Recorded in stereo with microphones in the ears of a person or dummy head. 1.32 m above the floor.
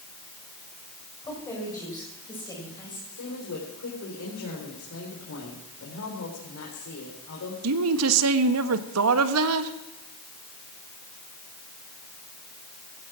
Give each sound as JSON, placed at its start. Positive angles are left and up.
{"t": 1.2, "sound": "a woman speaking", "side_deg": 15, "distance_m": 6.5}
{"t": 3.1, "sound": "a woman speaking", "side_deg": 70, "distance_m": 4.0}
{"t": 7.6, "sound": "a woman speaking", "side_deg": -80, "distance_m": 1.3}